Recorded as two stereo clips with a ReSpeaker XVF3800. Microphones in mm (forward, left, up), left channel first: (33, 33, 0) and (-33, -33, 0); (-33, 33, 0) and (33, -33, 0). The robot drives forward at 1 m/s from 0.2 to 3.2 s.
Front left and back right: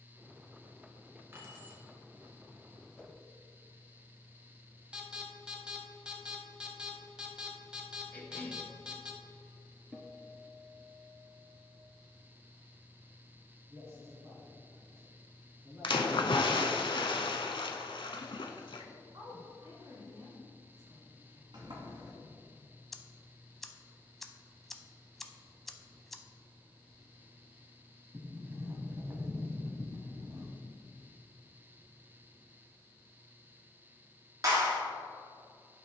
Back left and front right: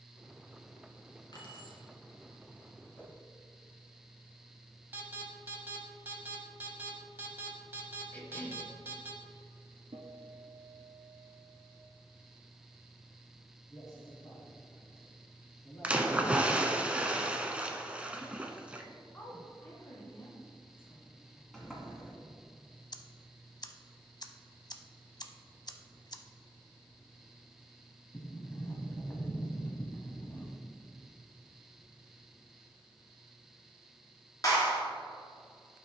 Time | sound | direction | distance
1.3 | keys jangling | 165° left | 2.0 m
3.0 | a whoosh | 105° left | 0.8 m
4.9 | an alarm | 70° right | 1.1 m
8.1 | a cough | 90° left | 1.4 m
9.9 | a guitar | 55° right | 1.1 m
13.7 | a man speaking | 170° left | 2 m
15.8 | a splash | 30° left | 0.7 m
19.1 | a woman speaking | 165° right | 1.8 m
21.5 | a sliding door | 140° right | 1.9 m
22.9 | ticking | 135° left | 0.6 m
28.1 | a sliding door | 175° right | 1.0 m
34.4 | a clap | straight behind | 2.5 m